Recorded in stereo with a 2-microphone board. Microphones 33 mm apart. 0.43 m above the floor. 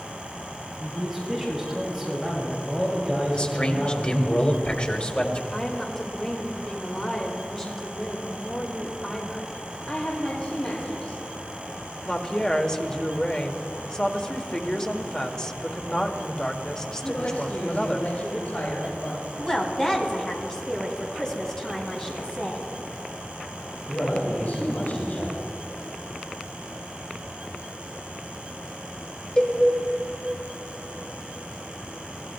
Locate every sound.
0.8 s a man speaking: centre (ahead or behind), 6 m
3.3 s a man speaking: 35° left (ahead or behind), 2.0 m
5.5 s a woman speaking: 25° left (ahead or behind), 1.5 m
9.9 s a woman speaking: 50° left (ahead or behind), 2.5 m
12.1 s a woman speaking: 25° left (ahead or behind), 1.2 m
17.0 s a woman speaking: 75° left (ahead or behind), 4 m
19.4 s a woman speaking: 25° left (ahead or behind), 2.5 m
23.9 s a man speaking: 75° left (ahead or behind), 5.5 m
29.4 s a cowbell: 35° left (ahead or behind), 2.5 m